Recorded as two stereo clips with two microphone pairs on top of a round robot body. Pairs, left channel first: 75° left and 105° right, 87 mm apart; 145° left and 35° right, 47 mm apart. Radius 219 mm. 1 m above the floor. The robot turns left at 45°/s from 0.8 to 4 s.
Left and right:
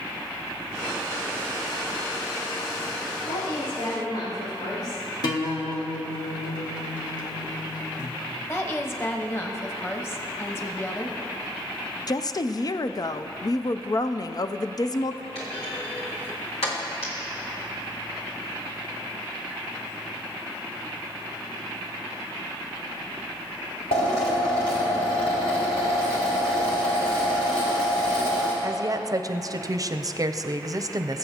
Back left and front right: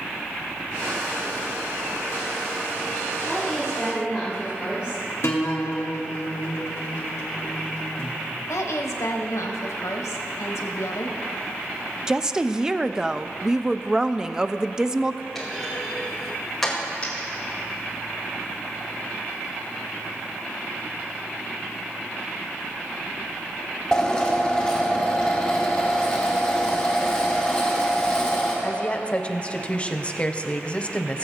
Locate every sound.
3.3 s a woman speaking: 70° left, 4 m; by 5.0 s 35° left, 4 m
5.2 s a guitar: 115° left, 0.9 m
8.5 s a woman speaking: 140° left, 1.2 m
12.1 s a woman speaking: 35° left, 0.6 m
15.3 s a clunk: 60° left, 1.4 m
17.0 s a dropped coin: 85° left, 2.5 m
23.9 s a drill: 75° left, 0.8 m
28.6 s a woman speaking: 150° right, 0.7 m